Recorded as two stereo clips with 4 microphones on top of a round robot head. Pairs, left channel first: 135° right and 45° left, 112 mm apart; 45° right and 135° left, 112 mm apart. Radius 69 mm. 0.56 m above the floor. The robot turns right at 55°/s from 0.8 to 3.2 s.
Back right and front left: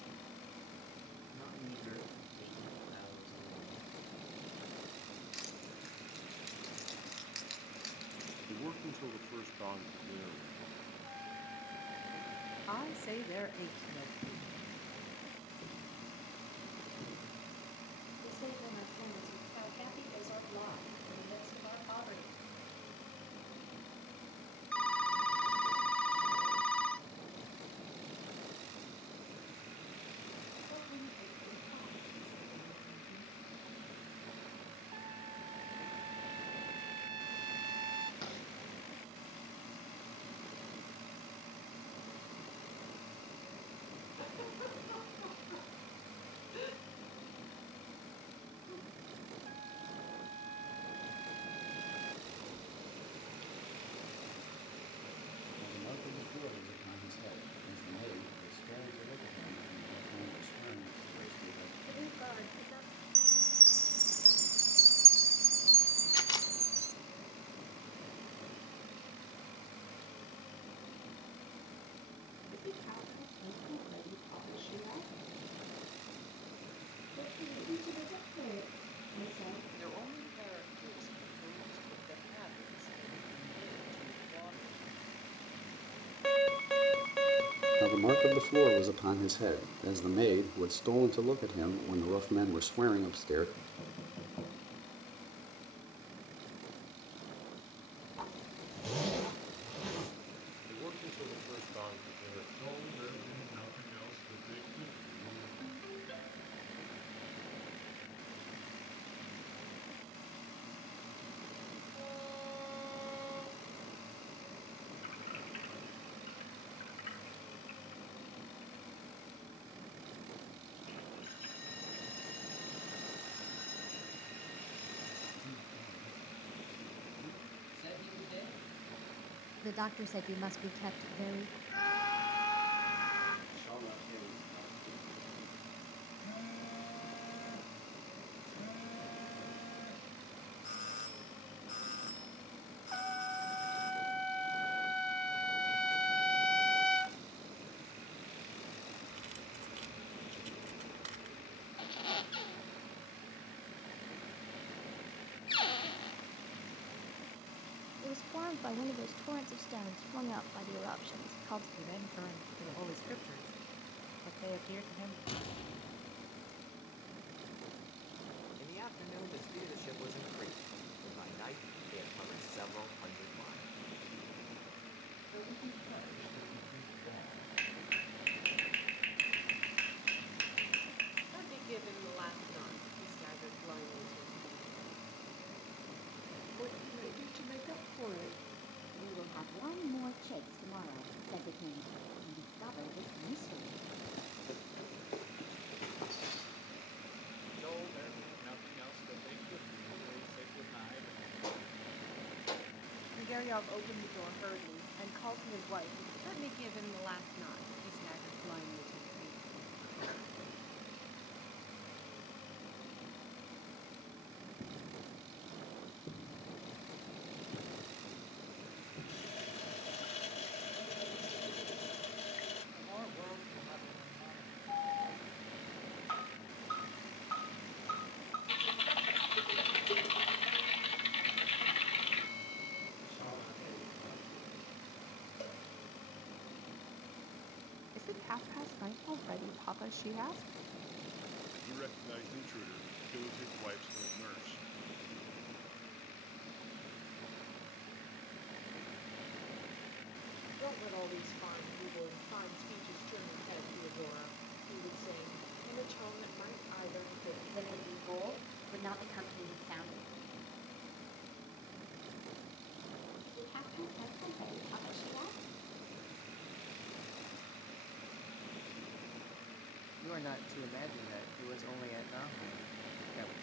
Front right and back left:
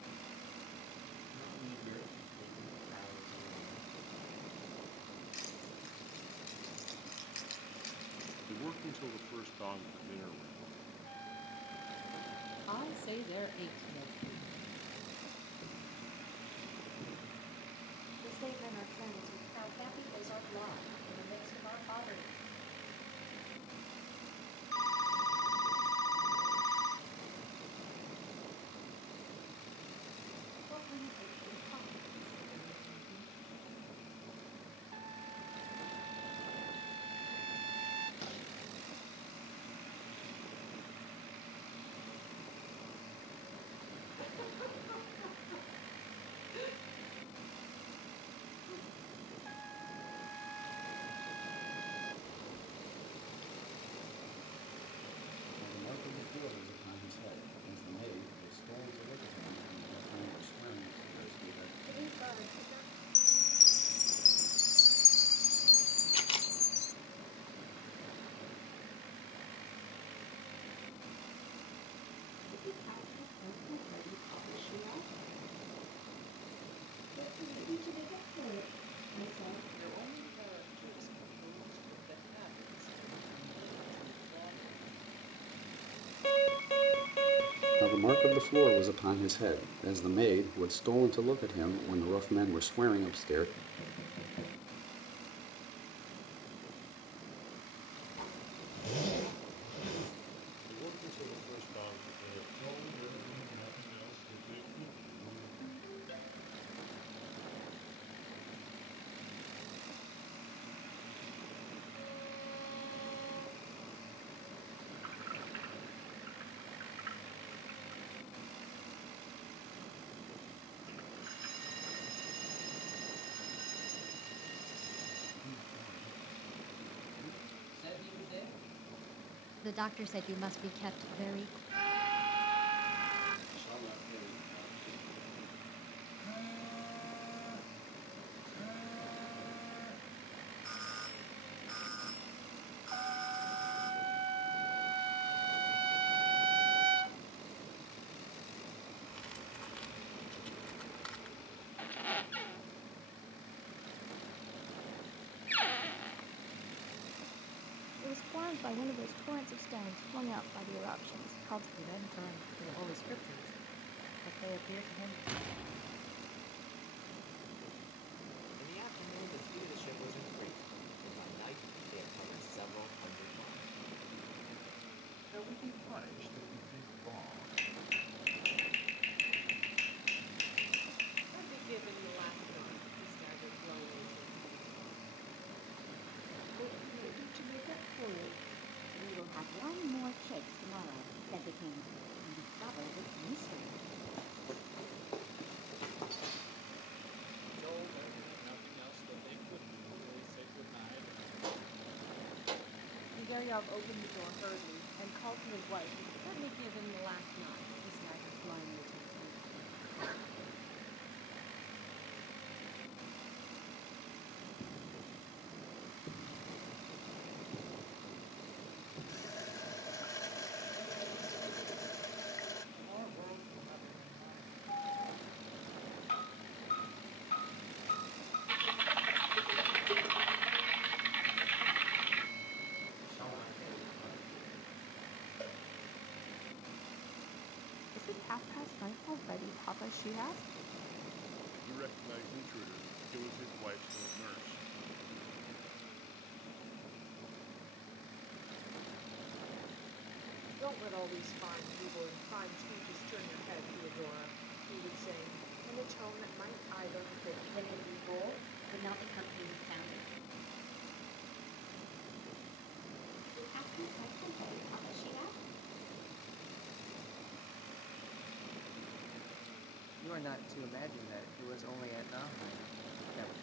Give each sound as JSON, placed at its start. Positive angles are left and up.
{"t": 1.3, "sound": "a man speaking", "azimuth_deg": 140, "distance_m": 6.0}
{"t": 5.3, "sound": "crushing", "azimuth_deg": -40, "distance_m": 6.5}
{"t": 8.5, "sound": "a man speaking", "azimuth_deg": 30, "distance_m": 0.7}
{"t": 11.0, "sound": "a trumpet", "azimuth_deg": -60, "distance_m": 9.5}
{"t": 12.7, "sound": "a woman speaking", "azimuth_deg": -70, "distance_m": 0.9}
{"t": 14.2, "sound": "footsteps", "azimuth_deg": -35, "distance_m": 1.4}
{"t": 18.2, "sound": "a woman speaking", "azimuth_deg": -130, "distance_m": 2.5}
{"t": 19.5, "sound": "a woman speaking", "azimuth_deg": -95, "distance_m": 4.0}
{"t": 24.7, "sound": "a phone ringing", "azimuth_deg": -60, "distance_m": 0.5}
{"t": 30.7, "sound": "a woman speaking", "azimuth_deg": -110, "distance_m": 3.0}
{"t": 34.9, "sound": "a trumpet", "azimuth_deg": 95, "distance_m": 0.9}
{"t": 38.2, "sound": "writing", "azimuth_deg": -80, "distance_m": 9.5}
{"t": 44.2, "sound": "a giggle", "azimuth_deg": -90, "distance_m": 5.5}
{"t": 49.5, "sound": "a trumpet", "azimuth_deg": 35, "distance_m": 0.7}
{"t": 52.2, "sound": "boiling", "azimuth_deg": 0, "distance_m": 1.3}
{"t": 55.6, "sound": "a man speaking", "azimuth_deg": -90, "distance_m": 2.5}
{"t": 61.8, "sound": "a woman speaking", "azimuth_deg": 165, "distance_m": 2.0}
{"t": 63.1, "sound": "a chime", "azimuth_deg": -25, "distance_m": 0.7}
{"t": 66.1, "sound": "a camera shutter", "azimuth_deg": -80, "distance_m": 0.8}
{"t": 72.5, "sound": "a woman speaking", "azimuth_deg": -90, "distance_m": 8.5}
{"t": 77.2, "sound": "a woman speaking", "azimuth_deg": -75, "distance_m": 8.5}
{"t": 79.8, "sound": "a woman speaking", "azimuth_deg": 135, "distance_m": 2.5}
{"t": 86.2, "sound": "an alarm", "azimuth_deg": -50, "distance_m": 2.5}
{"t": 87.8, "sound": "a man speaking", "azimuth_deg": 90, "distance_m": 1.2}
{"t": 93.6, "sound": "knocking", "azimuth_deg": -60, "distance_m": 4.0}
{"t": 98.2, "sound": "a zipper", "azimuth_deg": -45, "distance_m": 9.5}
{"t": 100.7, "sound": "a man speaking", "azimuth_deg": -20, "distance_m": 2.0}
{"t": 102.5, "sound": "a man speaking", "azimuth_deg": -35, "distance_m": 6.0}
{"t": 105.6, "sound": "a ringtone", "azimuth_deg": -45, "distance_m": 3.0}
{"t": 111.9, "sound": "a violin", "azimuth_deg": -50, "distance_m": 8.5}
{"t": 115.0, "sound": "keys jangling", "azimuth_deg": -160, "distance_m": 5.0}
{"t": 121.2, "sound": "a bell", "azimuth_deg": 155, "distance_m": 2.5}
{"t": 125.4, "sound": "a man speaking", "azimuth_deg": -100, "distance_m": 4.5}
{"t": 129.6, "sound": "a woman speaking", "azimuth_deg": 60, "distance_m": 0.7}
{"t": 131.7, "sound": "a scream", "azimuth_deg": 175, "distance_m": 2.0}
{"t": 133.5, "sound": "a man speaking", "azimuth_deg": -75, "distance_m": 9.5}
{"t": 136.2, "sound": "a phone buzzing", "azimuth_deg": -115, "distance_m": 3.0}
{"t": 140.6, "sound": "a doorbell", "azimuth_deg": -130, "distance_m": 5.5}
{"t": 142.9, "sound": "a trumpet", "azimuth_deg": 145, "distance_m": 1.3}
{"t": 149.1, "sound": "cutlery clinking", "azimuth_deg": 35, "distance_m": 1.1}
{"t": 151.8, "sound": "a squeak", "azimuth_deg": -115, "distance_m": 0.6}
{"t": 158.0, "sound": "a woman speaking", "azimuth_deg": 110, "distance_m": 0.6}
{"t": 161.8, "sound": "a man speaking", "azimuth_deg": -85, "distance_m": 0.9}
{"t": 165.3, "sound": "an explosion", "azimuth_deg": -150, "distance_m": 1.3}
{"t": 168.6, "sound": "a man speaking", "azimuth_deg": -65, "distance_m": 1.8}
{"t": 175.3, "sound": "a man speaking", "azimuth_deg": -140, "distance_m": 3.0}
{"t": 177.6, "sound": "a clap", "azimuth_deg": -30, "distance_m": 1.9}
{"t": 181.3, "sound": "a woman speaking", "azimuth_deg": 135, "distance_m": 3.0}
{"t": 186.6, "sound": "a woman speaking", "azimuth_deg": 135, "distance_m": 2.0}
{"t": 188.9, "sound": "a woman speaking", "azimuth_deg": -165, "distance_m": 1.2}
{"t": 194.0, "sound": "running footsteps", "azimuth_deg": -120, "distance_m": 3.0}
{"t": 197.6, "sound": "a man speaking", "azimuth_deg": 145, "distance_m": 2.5}
{"t": 201.4, "sound": "a gunshot", "azimuth_deg": 175, "distance_m": 2.5}
{"t": 203.2, "sound": "a woman speaking", "azimuth_deg": -80, "distance_m": 1.1}
{"t": 206.2, "sound": "a woman speaking", "azimuth_deg": 150, "distance_m": 1.4}
{"t": 209.8, "sound": "a sneeze", "azimuth_deg": -155, "distance_m": 5.5}
{"t": 214.6, "sound": "footsteps", "azimuth_deg": -5, "distance_m": 1.1}
{"t": 219.1, "sound": "a running tap", "azimuth_deg": -110, "distance_m": 0.7}
{"t": 222.8, "sound": "a man speaking", "azimuth_deg": 135, "distance_m": 2.5}
{"t": 224.7, "sound": "an alarm", "azimuth_deg": -70, "distance_m": 9.0}
{"t": 228.5, "sound": "typing on a keyboard", "azimuth_deg": -155, "distance_m": 1.1}
{"t": 233.0, "sound": "a man speaking", "azimuth_deg": -110, "distance_m": 5.5}
{"t": 235.4, "sound": "a cowbell", "azimuth_deg": -125, "distance_m": 3.0}
{"t": 237.9, "sound": "a woman speaking", "azimuth_deg": 0, "distance_m": 0.7}
{"t": 241.5, "sound": "a man speaking", "azimuth_deg": 135, "distance_m": 0.7}
{"t": 243.9, "sound": "cutlery clinking", "azimuth_deg": -55, "distance_m": 8.5}
{"t": 250.6, "sound": "a woman speaking", "azimuth_deg": -165, "distance_m": 1.7}
{"t": 257.4, "sound": "a woman speaking", "azimuth_deg": 120, "distance_m": 2.5}
{"t": 263.2, "sound": "a woman speaking", "azimuth_deg": -80, "distance_m": 4.0}
{"t": 270.0, "sound": "a man speaking", "azimuth_deg": -90, "distance_m": 1.1}